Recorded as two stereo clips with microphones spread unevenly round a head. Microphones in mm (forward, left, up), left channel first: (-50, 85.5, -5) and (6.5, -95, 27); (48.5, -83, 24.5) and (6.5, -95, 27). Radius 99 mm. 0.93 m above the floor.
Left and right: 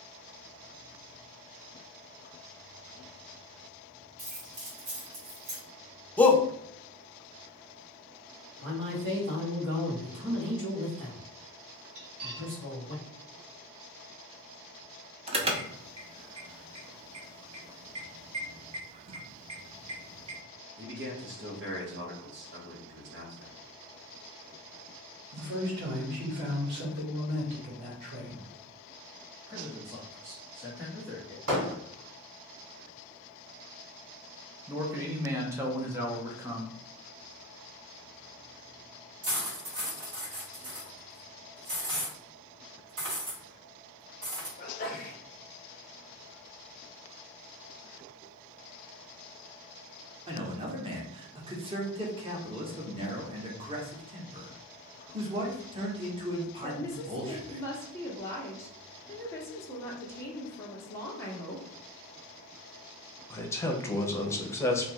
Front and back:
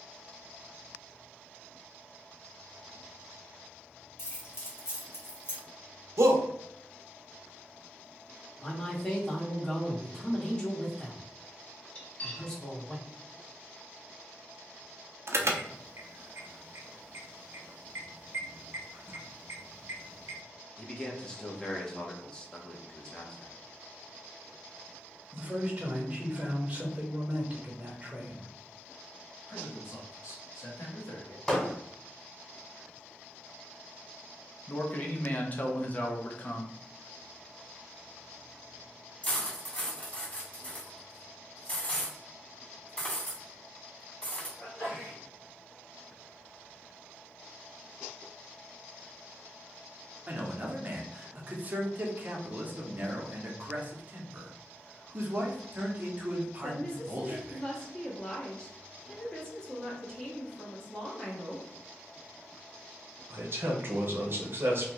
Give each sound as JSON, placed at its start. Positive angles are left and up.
{"t": 4.2, "sound": "keys jangling", "azimuth_deg": -15, "distance_m": 1.2}
{"t": 6.2, "sound": "a shout", "azimuth_deg": -175, "distance_m": 0.5}
{"t": 8.6, "sound": "a man speaking", "azimuth_deg": -50, "distance_m": 1.5}
{"t": 11.9, "sound": "cutlery clinking", "azimuth_deg": -45, "distance_m": 1.2}
{"t": 15.3, "sound": "an alarm", "azimuth_deg": -135, "distance_m": 0.6}
{"t": 20.8, "sound": "a man speaking", "azimuth_deg": -50, "distance_m": 1.1}
{"t": 25.3, "sound": "a man speaking", "azimuth_deg": -100, "distance_m": 1.1}
{"t": 29.5, "sound": "a man speaking", "azimuth_deg": 10, "distance_m": 1.4}
{"t": 31.5, "sound": "hammering", "azimuth_deg": -60, "distance_m": 1.8}
{"t": 34.7, "sound": "a man speaking", "azimuth_deg": 10, "distance_m": 0.7}
{"t": 39.2, "sound": "cutlery clinking", "azimuth_deg": -45, "distance_m": 1.6}
{"t": 44.6, "sound": "a sneeze", "azimuth_deg": 75, "distance_m": 1.0}
{"t": 50.3, "sound": "a man speaking", "azimuth_deg": -130, "distance_m": 0.9}
{"t": 56.6, "sound": "a woman speaking", "azimuth_deg": 65, "distance_m": 0.8}
{"t": 63.3, "sound": "a man speaking", "azimuth_deg": 175, "distance_m": 0.7}